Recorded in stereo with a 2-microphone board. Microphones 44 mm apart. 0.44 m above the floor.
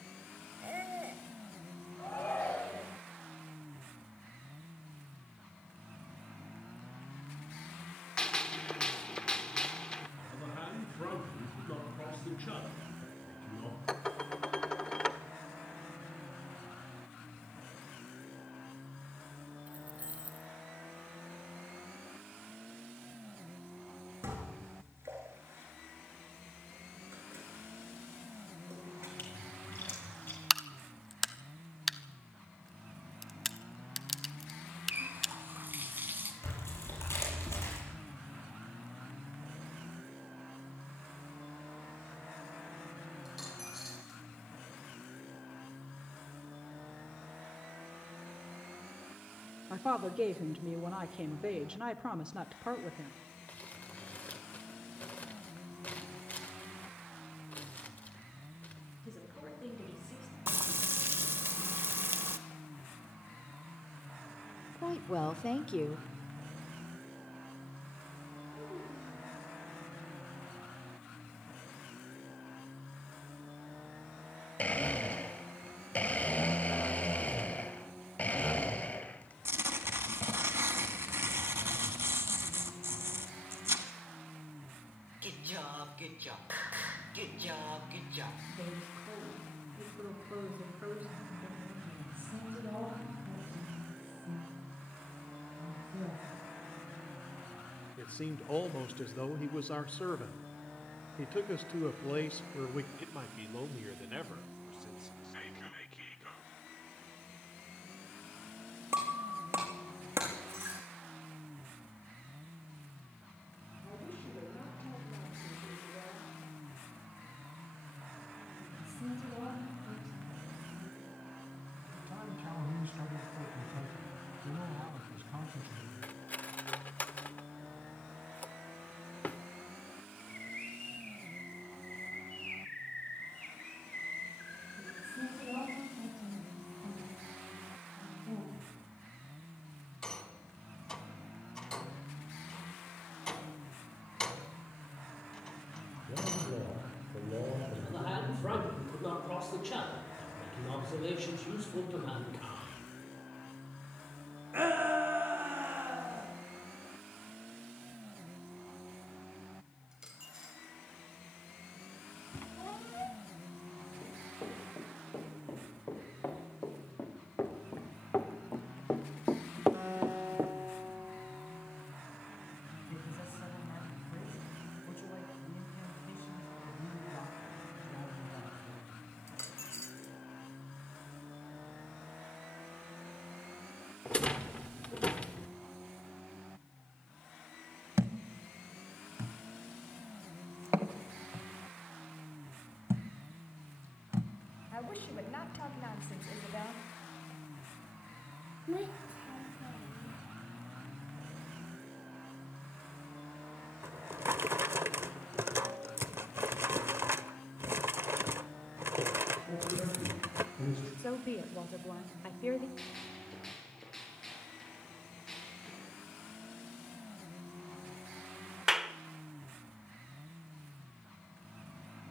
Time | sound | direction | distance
0.6 | a squeak | 40° right (ahead or behind) | 1.6 m
2.0 | a shout | 45° left (ahead or behind) | 2.5 m
8.2 | a gunshot | 20° left (ahead or behind) | 1.3 m
10.2 | a man speaking | 35° left (ahead or behind) | 5.5 m
13.9 | dishes clattering | 15° left (ahead or behind) | 0.9 m
19.7 | keys jangling | 40° right (ahead or behind) | 2.5 m
24.2 | dishes clattering | 75° right (ahead or behind) | 5.5 m
29.2 | a splash | 55° left (ahead or behind) | 4.5 m
30.5 | a crack | 5° left (ahead or behind) | 0.7 m
34.9 | a running tap | 50° right (ahead or behind) | 2.5 m
36.4 | tearing paper | 85° left | 8 m
43.2 | a dropped coin | 5° right (ahead or behind) | 6.5 m
49.7 | a woman speaking | 20° right (ahead or behind) | 0.8 m
53.5 | crumpling | 35° left (ahead or behind) | 2.0 m
59.0 | a woman speaking | 15° left (ahead or behind) | 6 m
60.5 | frying | 60° right (ahead or behind) | 1.1 m
64.8 | a woman speaking | 20° left (ahead or behind) | 0.7 m
68.5 | a child speaking | 25° right (ahead or behind) | 2 m
74.6 | a blender | 40° left (ahead or behind) | 1.7 m
79.5 | tearing paper | 70° right (ahead or behind) | 1.5 m
85.2 | singing | 45° right (ahead or behind) | 2 m
88.5 | a woman speaking | 35° right (ahead or behind) | 4 m
91.9 | a woman speaking | 50° right (ahead or behind) | 6 m
98.0 | a man speaking | 30° left (ahead or behind) | 1.0 m
103.0 | a man speaking | 20° right (ahead or behind) | 1.2 m
105.2 | whispering | 15° left (ahead or behind) | 0.8 m
108.9 | breaking glass | 75° right (ahead or behind) | 5 m
113.8 | a woman speaking | 45° left (ahead or behind) | 8.5 m
118.6 | a woman speaking | centre (ahead or behind) | 7 m
121.8 | a man speaking | 40° right (ahead or behind) | 3.5 m
126.0 | cutlery clinking | 40° left (ahead or behind) | 0.5 m
130.2 | a bird | 25° left (ahead or behind) | 4.5 m
134.8 | a woman speaking | 15° right (ahead or behind) | 9 m
140.0 | a rattle | 15° left (ahead or behind) | 1.9 m
146.1 | a man speaking | 80° right | 5.5 m
147.7 | a man speaking | 10° left (ahead or behind) | 10 m
154.5 | a shout | 50° right (ahead or behind) | 5 m
159.9 | a dropped coin | 15° right (ahead or behind) | 5 m
162.3 | a squeak | 55° left (ahead or behind) | 1.1 m
164.0 | running footsteps | 55° left (ahead or behind) | 8.5 m
169.7 | a guitar | 75° right (ahead or behind) | 4.5 m
172.9 | a man speaking | 50° left (ahead or behind) | 3.5 m
179.3 | a dropped coin | 80° left | 0.7 m
184.1 | a rattle | 25° left (ahead or behind) | 1.3 m
188.0 | a thud | 80° right | 0.9 m
194.7 | a woman speaking | 40° left (ahead or behind) | 2 m
198.7 | a child speaking | 35° right (ahead or behind) | 0.8 m
203.8 | a drawer | 65° right (ahead or behind) | 0.6 m
209.5 | a man speaking | 45° left (ahead or behind) | 8.5 m
211.0 | a woman speaking | 45° left (ahead or behind) | 1.7 m
212.8 | a gunshot | 10° left (ahead or behind) | 5.5 m
218.7 | a clap | 10° right (ahead or behind) | 0.8 m